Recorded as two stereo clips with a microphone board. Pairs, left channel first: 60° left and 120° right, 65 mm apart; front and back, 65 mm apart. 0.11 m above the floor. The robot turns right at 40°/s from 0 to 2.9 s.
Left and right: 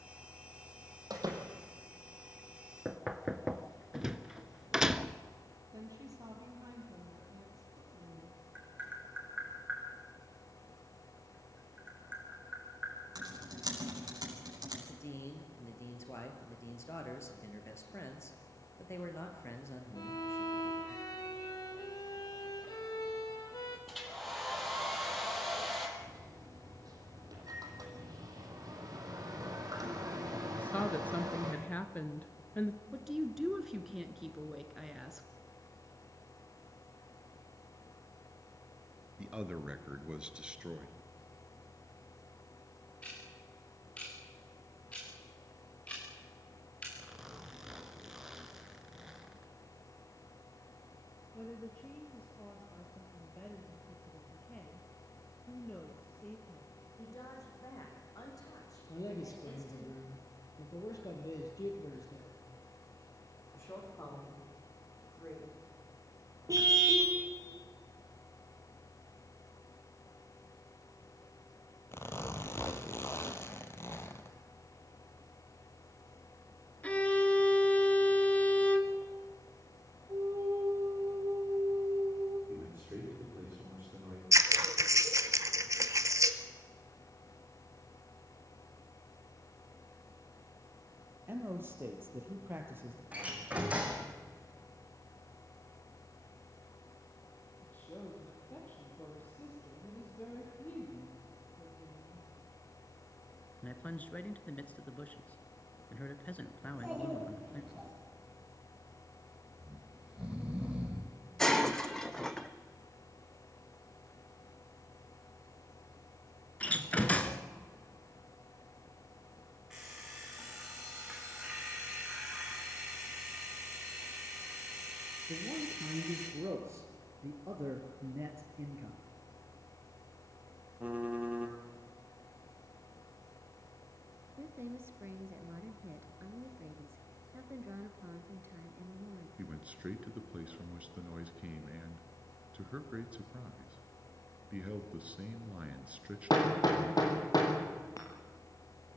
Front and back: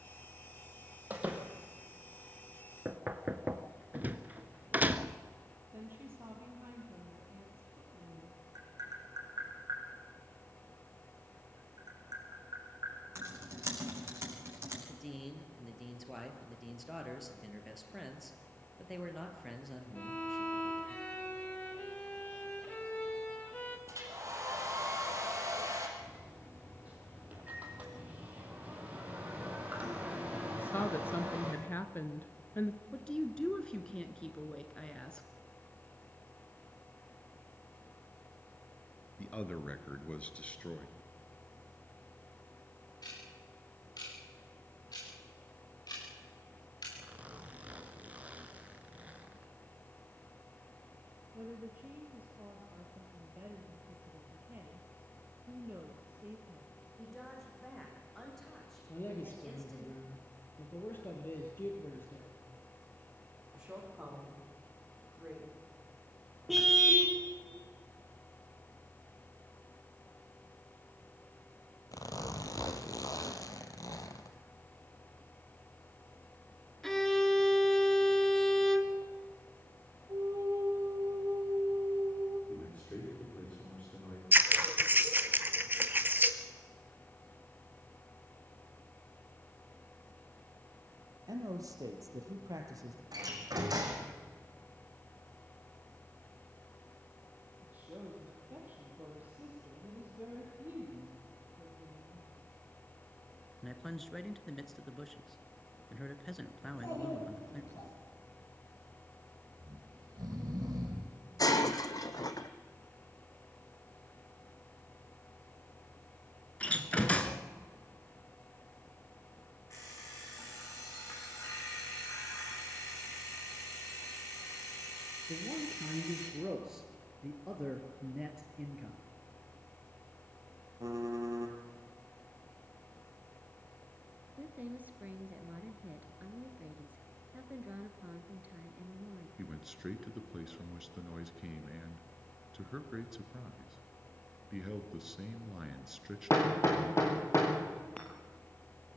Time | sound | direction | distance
1.1 | a door slam | 120° right | 3 m
2.9 | knocking | 165° left | 0.8 m
5.7 | a woman speaking | 130° right | 3.5 m
8.6 | tapping | 170° left | 4.5 m
13.2 | typing on a keyboard | 130° right | 5 m
14.9 | a man speaking | 90° left | 2.5 m
19.9 | a violin | 65° left | 3.5 m
23.9 | a hair dryer | 145° left | 4 m
26.0 | a microwave | 115° right | 3.5 m
30.5 | a woman speaking | 20° left | 1.2 m
32.9 | a woman speaking | 50° right | 1.2 m
39.2 | a man speaking | 55° right | 1.3 m
43.0 | ticking | 10° right | 6 m
47.0 | a zipper | 170° left | 1.6 m
51.3 | a woman speaking | 120° left | 2.0 m
57.0 | a woman speaking | 85° left | 5.5 m
58.9 | a man speaking | 50° left | 2.5 m
63.5 | a woman speaking | 105° left | 7.5 m
66.5 | a car horn | 90° right | 4.5 m
71.9 | a zipper | 15° left | 1.2 m
76.8 | a violin | 75° left | 1.7 m
80.1 | a flute | 155° right | 2.5 m
82.5 | a man speaking | 65° right | 7 m
84.3 | scissors | 130° right | 1.1 m
91.3 | a man speaking | 170° right | 3 m
93.1 | a door slam | 170° left | 3.5 m
97.6 | a woman speaking | 120° left | 3.5 m
103.6 | a man speaking | 85° left | 1.1 m
106.6 | a child speaking | 25° right | 10 m
109.6 | snoring | 165° left | 3.5 m
111.4 | breaking glass | 20° right | 1.3 m
116.6 | a door slam | 35° left | 1.2 m
119.7 | an alarm clock | 40° right | 5 m
125.3 | a man speaking | 100° right | 1.6 m
130.8 | typing on a keyboard | 175° left | 1.8 m
134.4 | a woman speaking | 135° right | 1.5 m
139.4 | a man speaking | 110° right | 1.5 m
146.3 | hammering | 50° left | 4.5 m
148.0 | a chime | 70° left | 2.5 m